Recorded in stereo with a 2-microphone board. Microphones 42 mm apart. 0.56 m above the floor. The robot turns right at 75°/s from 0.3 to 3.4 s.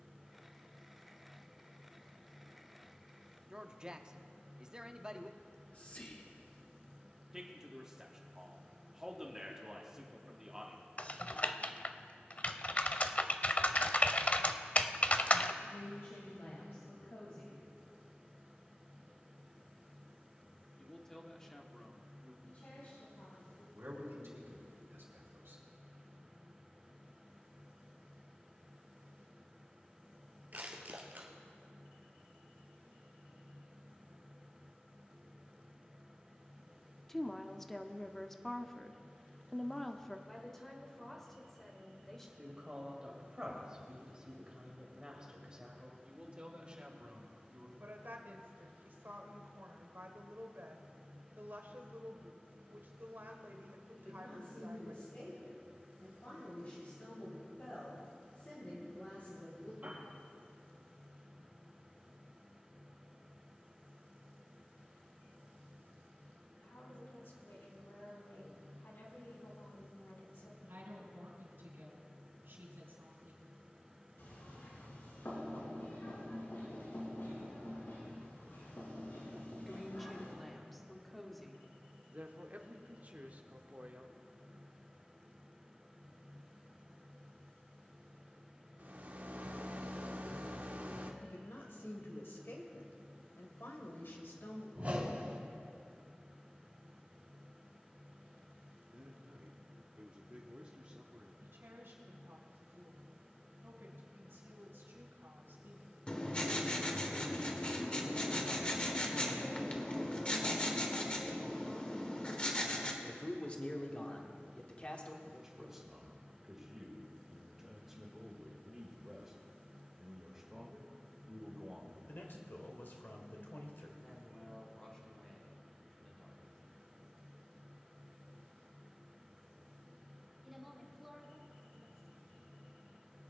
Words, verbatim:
George Jackson, is there anybody with... See. Take them to the reception hall. Hold them there till I signal from the audience. Mood shade lamps look cozy. You will tell that chaperone. You cherish the promise of... Where will you take them? Asked Athos. Two miles down the river is Barford, and a mile further. By the time the frost had set in, they should... You called Doctor Price for you to see the convent master, Miss Athol. You will tell that chaperone. You were... But at that instant he saw in the corner, by the little bed, the luscious little booth, which the landlady had contrived to stagger. Mistaken, and finally she stumbled and fell, sending the glasses of the looking... How was it yesterday? Where are they? Had everything gone on with Margaret so... But I don't want them to go, she said softly. Green shaded lamps look cozy. Therefore every picture is corporeal. He did not seem to escape it, and finally she stumbled... There was a big oyster suffering. He cherished the prophet fool, hoping to conceal its true cause even. The food was nearly gone, yet the cast off... Express none, because you, Lieutenant Smith Oldwick, need rest. When you are stronger, we will go on. The next bill was from the twenty-third. Manuel brushed away into the darkness. In a moment, Flora will...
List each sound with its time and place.
3.5 s a man speaking: 20° right (ahead or behind), 0.7 m
5.4 s whispering: 35° left (ahead or behind), 1.1 m
7.3 s a man speaking: 15° right (ahead or behind), 1.1 m
11.0 s typing on a keyboard: 35° left (ahead or behind), 0.6 m
15.6 s a woman speaking: 75° left (ahead or behind), 2.5 m
20.8 s a man speaking: 10° left (ahead or behind), 1.2 m
22.4 s a woman speaking: 55° left (ahead or behind), 4.5 m
23.8 s a man speaking: 80° right, 4 m
30.5 s crushing: 45° right (ahead or behind), 1.9 m
37.1 s a woman speaking: 5° left (ahead or behind), 0.7 m
40.3 s a woman speaking: 5° left (ahead or behind), 2 m
42.4 s a woman speaking: 20° right (ahead or behind), 2.5 m
46.0 s a man speaking: 25° right (ahead or behind), 1.9 m
47.8 s a woman speaking: 55° right (ahead or behind), 1.7 m
53.9 s a woman speaking: 40° left (ahead or behind), 3.5 m
59.8 s a piano: 45° right (ahead or behind), 4.5 m
66.6 s a woman speaking: 75° left (ahead or behind), 3.5 m
70.6 s a woman speaking: 65° right (ahead or behind), 4 m
74.2 s knocking: 80° left, 5.5 m
79.6 s a woman speaking: centre (ahead or behind), 1.5 m
82.1 s a man speaking: 40° right (ahead or behind), 1.0 m
88.8 s a rattle: 50° right (ahead or behind), 1.1 m
91.2 s a woman speaking: 65° left (ahead or behind), 1.9 m
94.8 s a whoosh: 35° right (ahead or behind), 2 m
98.9 s a man speaking: 30° right (ahead or behind), 1.0 m
101.4 s a woman speaking: 70° right (ahead or behind), 3 m
106.1 s writing: 30° left (ahead or behind), 1.4 m
113.0 s a man speaking: 30° left (ahead or behind), 1.3 m
115.2 s a man speaking: 10° right (ahead or behind), 1.6 m
122.1 s a man speaking: 55° left (ahead or behind), 1.9 m
124.0 s a man speaking: 15° left (ahead or behind), 3.5 m
130.4 s a woman speaking: 5° right (ahead or behind), 1.1 m